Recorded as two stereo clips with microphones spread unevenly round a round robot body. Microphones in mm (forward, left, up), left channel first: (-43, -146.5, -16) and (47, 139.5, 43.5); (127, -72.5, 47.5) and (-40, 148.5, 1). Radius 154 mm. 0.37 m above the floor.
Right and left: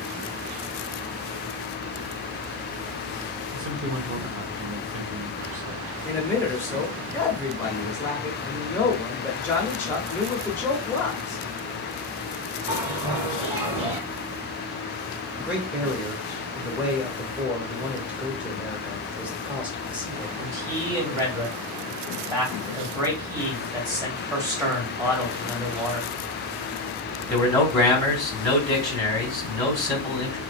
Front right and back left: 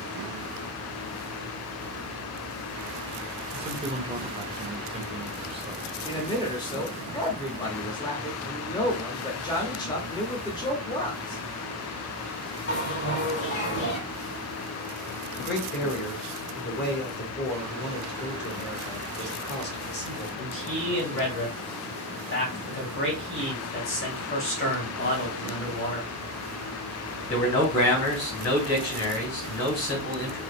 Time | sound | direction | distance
3.5 | a man speaking | 100° left | 0.9 m
6.0 | a man speaking | 130° right | 0.8 m
12.7 | a bell | straight ahead | 1.3 m
15.4 | a man speaking | 30° right | 1.4 m
20.4 | a man speaking | 10° right | 2.5 m
27.3 | a man speaking | 25° right | 2.5 m